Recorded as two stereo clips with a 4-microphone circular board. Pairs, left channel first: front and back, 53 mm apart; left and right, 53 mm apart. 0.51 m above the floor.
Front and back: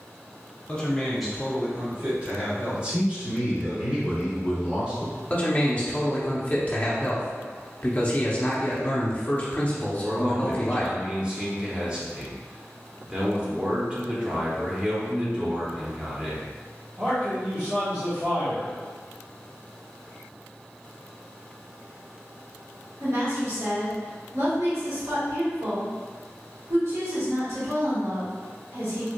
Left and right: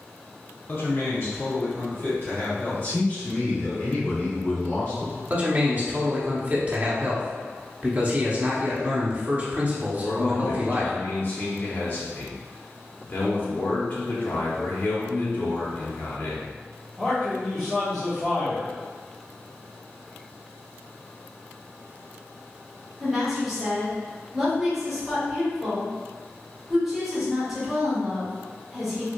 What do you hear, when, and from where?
0.7 s a man speaking: 65° left, 1.1 m; by 3.7 s 145° left, 2.5 m
2.7 s a man speaking: 120° left, 1.9 m
5.3 s a man speaking: 50° right, 0.9 m
10.0 s a man speaking: 115° left, 1.1 m
17.0 s a man speaking: 145° left, 1.5 m
23.0 s a woman speaking: 175° right, 1.8 m